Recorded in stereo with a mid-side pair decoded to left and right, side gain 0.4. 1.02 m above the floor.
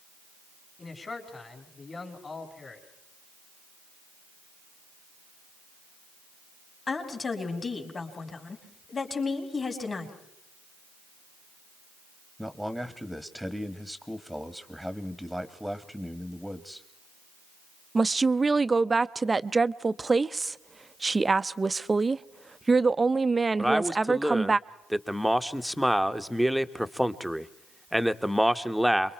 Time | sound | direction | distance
0.8 | a man speaking | 40° left | 4.5 m
6.9 | a woman speaking | 40° left | 4.5 m
12.4 | a man speaking | 5° left | 1.4 m
17.9 | a woman speaking | 25° right | 0.6 m
23.6 | a man speaking | straight ahead | 1.0 m